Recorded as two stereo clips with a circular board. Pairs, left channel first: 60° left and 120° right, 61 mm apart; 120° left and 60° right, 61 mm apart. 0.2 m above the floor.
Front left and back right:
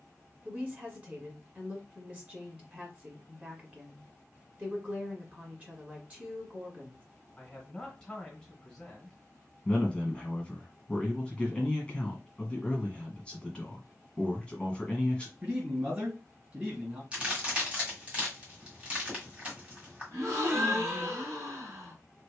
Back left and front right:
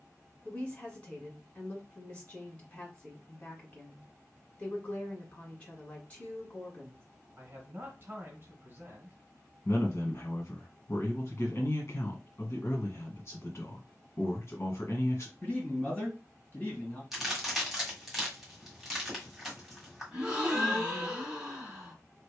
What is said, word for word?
Louise hesitated and looked from Miss Jane to Patsy and back again. They were glaring upon each other like two gorgons. I have not time to present. None of them, however, were able to give any account of the early habits of the dog, or to offer any ex- Good evening, Mother. Good evening.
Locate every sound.
0.5 s a woman speaking: straight behind, 1.7 m
7.4 s a man speaking: 20° right, 1.5 m
9.7 s a man speaking: 135° left, 1.3 m
15.4 s a man speaking: 175° left, 2.5 m
17.1 s a crack: 145° right, 1.7 m
20.1 s a gasp: 135° right, 2.5 m